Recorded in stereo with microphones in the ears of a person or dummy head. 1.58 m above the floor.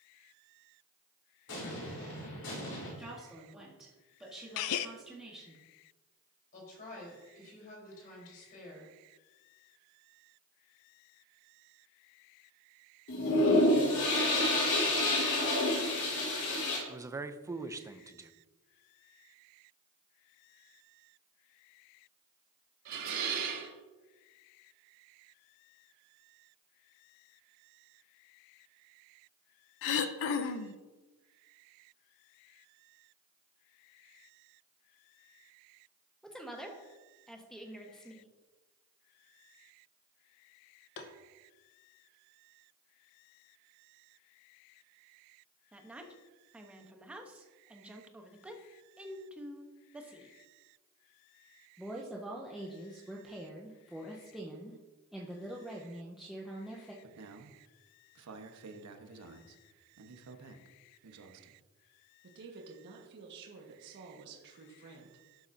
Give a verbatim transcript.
Jocelyn went, but she left consternation. I'll try it if you have the time to spare. It was a very foolish thing to do. What's a mother? Asked the ignorant Smee. That night, I ran from the house and jumped over the cliff into the sea. Boys of all ages were paired for a spin, and the little red men cheered on their fa- But now, the fire faded out of his eyes, and he fell back, exhausted. But David did not feel sure that Saul was a true friend.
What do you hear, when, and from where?
1.5 s an explosion: 75° left (ahead or behind), 4 m
3.0 s a woman speaking: 5° right (ahead or behind), 2.5 m
4.6 s a gasp: 70° left (ahead or behind), 0.5 m
6.5 s a woman speaking: 45° left (ahead or behind), 4.5 m
13.1 s a toilet flushing: 75° left (ahead or behind), 3.5 m
16.9 s a man speaking: 15° right (ahead or behind), 0.5 m
22.9 s dishes clattering: 70° right (ahead or behind), 5 m
29.8 s throat clearing: 65° left (ahead or behind), 0.6 m
36.2 s a woman speaking: 5° left (ahead or behind), 1.3 m
41.0 s tapping: 60° left (ahead or behind), 1.1 m
45.7 s a woman speaking: 5° right (ahead or behind), 1.0 m
51.8 s a woman speaking: centre (ahead or behind), 0.9 m
57.0 s a man speaking: 85° right, 1.3 m
62.2 s a woman speaking: 60° right (ahead or behind), 1.5 m